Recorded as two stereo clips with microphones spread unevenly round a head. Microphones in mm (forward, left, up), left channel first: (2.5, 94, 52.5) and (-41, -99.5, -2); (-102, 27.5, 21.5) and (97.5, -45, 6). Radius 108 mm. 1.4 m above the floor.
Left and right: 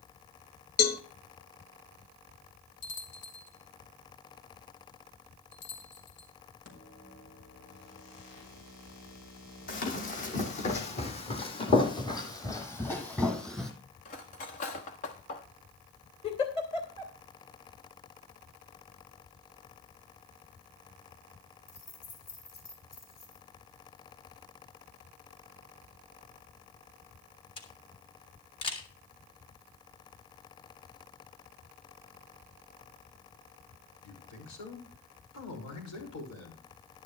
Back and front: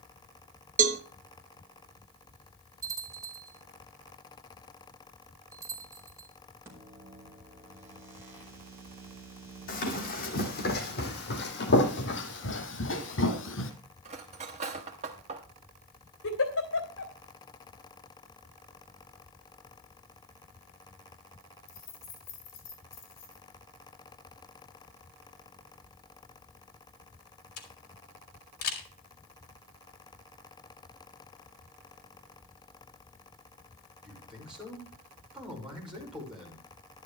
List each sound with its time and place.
0.8 s a cowbell: 35° left, 1.0 m
2.8 s a bell: 55° left, 3.5 m
6.7 s a microwave: 60° left, 4.5 m
9.7 s running footsteps: 110° left, 3.5 m; by 13.7 s 155° left, 2.5 m
14.1 s cutlery clinking: 40° left, 1.2 m
16.2 s a giggle: 135° left, 3 m
21.7 s keys jangling: 140° left, 4.5 m
27.6 s a camera shutter: 140° left, 2.5 m
34.0 s a man speaking: 65° left, 6 m